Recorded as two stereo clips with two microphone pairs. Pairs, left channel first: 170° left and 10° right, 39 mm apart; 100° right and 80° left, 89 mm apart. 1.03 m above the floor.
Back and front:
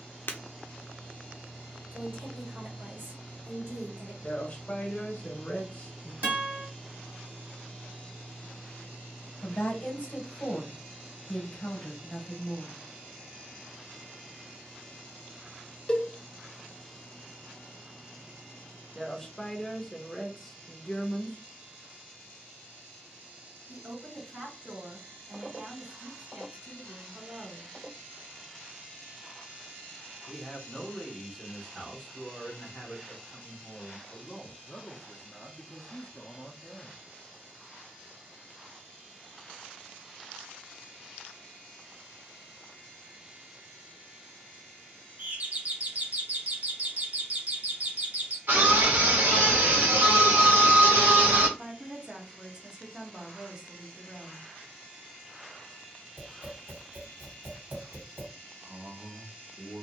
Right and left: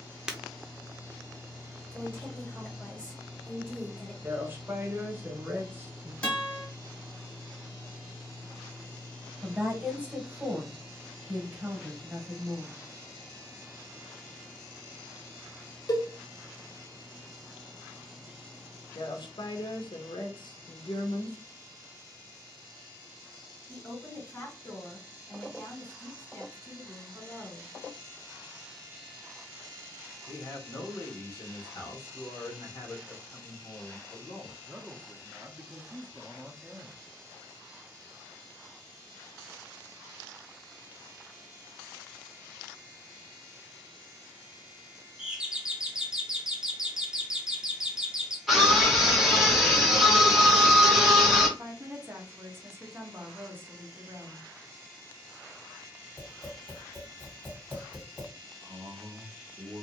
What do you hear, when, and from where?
0.3 s breaking glass: 160° left, 0.6 m
1.9 s a woman speaking: 25° right, 1.7 m
4.2 s a woman speaking: 135° left, 1.0 m
6.2 s a guitar: 25° right, 1.4 m
9.4 s a woman speaking: 150° left, 1.1 m
15.9 s a cowbell: 130° right, 0.5 m
18.9 s a woman speaking: 105° right, 0.8 m
23.7 s a woman speaking: 30° right, 1.8 m
30.3 s a man speaking: 95° right, 1.2 m
34.6 s a man speaking: 155° left, 0.6 m
45.2 s a doorbell: straight ahead, 0.7 m
48.5 s a scream: 10° right, 1.4 m
51.6 s a woman speaking: 45° left, 0.7 m
56.2 s tapping: 25° right, 1.8 m
58.6 s a man speaking: 40° left, 1.6 m